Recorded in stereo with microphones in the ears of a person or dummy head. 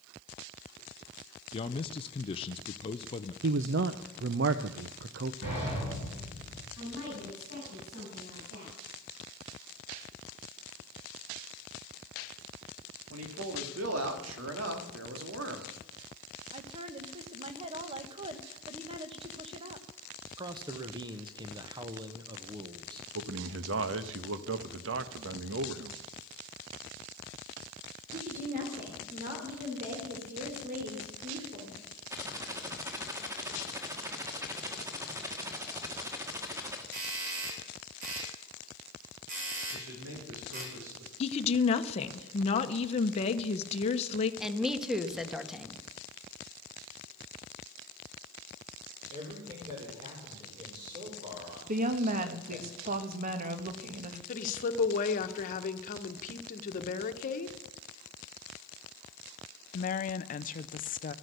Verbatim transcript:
The armistice conditions proposed by the... He was not remarkably Prokofievich. I might have expected something like that. When he pulled his bill out, sure enough, there was a worm. I turned and twisted my head all I could, but he managed to push it up. Across the ravines came the howling of wolves. Opening his eyes, he looked up at the doctor bending over him. He could do nothing, not even beg his dearest lady to plead for him. He could do nothing, not even beg his dearest lady. And me too, said D'Artagnan. Everything that had happened to him so far. The young man fixed Claude's manner of looking in a... Did he slip away after having come and peeped into the barricade? Marion entered the steps.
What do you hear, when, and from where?
1.5 s a man speaking: 25° left (ahead or behind), 0.5 m
3.4 s a man speaking: 60° right (ahead or behind), 0.6 m
5.4 s a sliding door: 55° right (ahead or behind), 8.5 m
6.7 s a woman speaking: 75° right (ahead or behind), 7.5 m
13.1 s a man speaking: 85° right, 2.5 m
16.5 s a woman speaking: 30° right (ahead or behind), 1.3 m
20.4 s a man speaking: 25° right (ahead or behind), 0.9 m
23.1 s a man speaking: 80° right, 1.1 m
28.1 s a woman speaking: 45° right (ahead or behind), 3.5 m
32.1 s typing on a keyboard: 15° right (ahead or behind), 1.7 m
36.9 s a doorbell: 60° right (ahead or behind), 4.5 m
39.7 s a man speaking: 80° right, 5 m
41.2 s a woman speaking: 35° left (ahead or behind), 1.0 m
44.4 s a woman speaking: 5° right (ahead or behind), 1.4 m
49.1 s a man speaking: 35° right (ahead or behind), 4.5 m
51.7 s a woman speaking: 45° right (ahead or behind), 1.5 m
54.3 s a woman speaking: 45° left (ahead or behind), 1.4 m
59.7 s a woman speaking: 40° left (ahead or behind), 0.6 m